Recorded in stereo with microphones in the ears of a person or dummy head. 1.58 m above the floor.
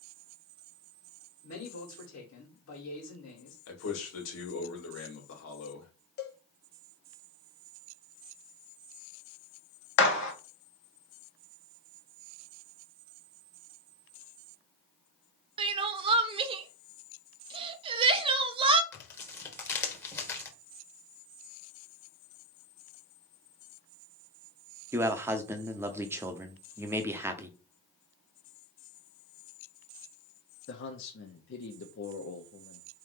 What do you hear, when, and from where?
1.4 s a man speaking: 70° left (ahead or behind), 1.8 m
3.7 s a man speaking: 70° left (ahead or behind), 1.9 m
6.2 s a cowbell: 50° left (ahead or behind), 0.8 m
10.0 s a gunshot: 75° left (ahead or behind), 0.9 m
15.6 s crying: 25° right (ahead or behind), 0.6 m
18.9 s tearing paper: 15° left (ahead or behind), 1.2 m
24.9 s a man speaking: 10° right (ahead or behind), 0.8 m
30.7 s a man speaking: 65° left (ahead or behind), 0.8 m